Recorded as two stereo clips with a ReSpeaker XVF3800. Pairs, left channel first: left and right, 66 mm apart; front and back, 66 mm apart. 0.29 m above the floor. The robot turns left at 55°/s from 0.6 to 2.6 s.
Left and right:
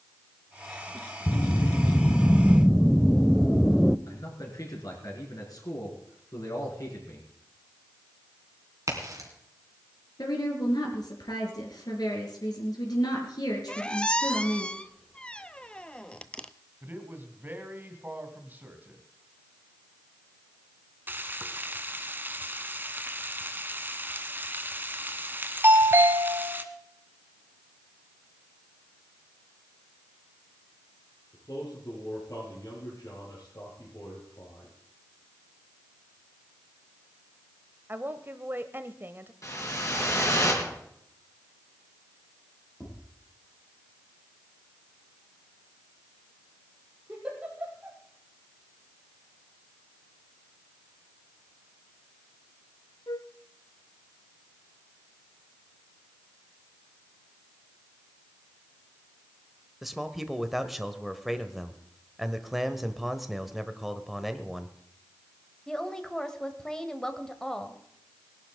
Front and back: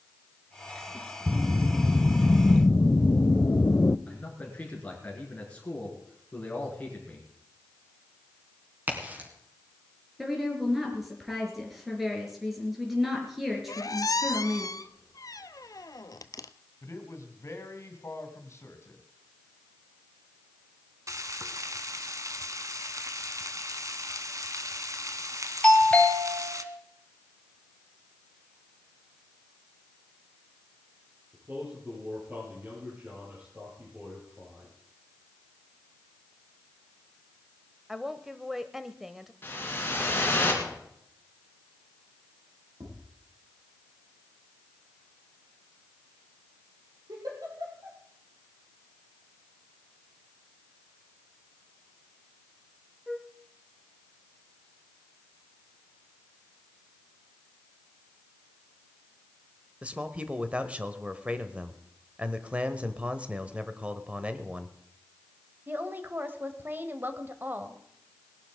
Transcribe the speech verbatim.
I've not been treated like that even at school, where they all hated me. The reader will not be surprised if, for various reasons, we did not hear Trent in his thorough manner. But it was very far from certain. The close of the war found the younger John a stocky boy of Clyde. I won't give away anything until... The small people without shells were afraid of them, and the clams and pond snails never called upon anyone. The only chorus was plain and welcome to all.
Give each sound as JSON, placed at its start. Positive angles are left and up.
{"t": 1.3, "sound": "a whoosh", "azimuth_deg": 85, "distance_m": 0.5}
{"t": 4.1, "sound": "a man speaking", "azimuth_deg": 65, "distance_m": 4.5}
{"t": 8.9, "sound": "a crack", "azimuth_deg": -120, "distance_m": 3.5}
{"t": 10.2, "sound": "a woman speaking", "azimuth_deg": 90, "distance_m": 4.0}
{"t": 13.7, "sound": "a squeak", "azimuth_deg": 15, "distance_m": 0.6}
{"t": 16.8, "sound": "a man speaking", "azimuth_deg": -35, "distance_m": 2.0}
{"t": 21.1, "sound": "frying", "azimuth_deg": -150, "distance_m": 1.1}
{"t": 25.6, "sound": "a doorbell", "azimuth_deg": -65, "distance_m": 2.5}
{"t": 31.3, "sound": "a man speaking", "azimuth_deg": 125, "distance_m": 7.5}
{"t": 37.9, "sound": "a woman speaking", "azimuth_deg": -100, "distance_m": 1.0}
{"t": 39.4, "sound": "a whoosh", "azimuth_deg": 50, "distance_m": 3.5}
{"t": 42.8, "sound": "tapping", "azimuth_deg": 170, "distance_m": 9.5}
{"t": 47.1, "sound": "a giggle", "azimuth_deg": -160, "distance_m": 5.0}
{"t": 53.1, "sound": "a flute", "azimuth_deg": 85, "distance_m": 0.5}
{"t": 59.8, "sound": "a man speaking", "azimuth_deg": -175, "distance_m": 1.1}
{"t": 65.7, "sound": "a woman speaking", "azimuth_deg": 160, "distance_m": 1.3}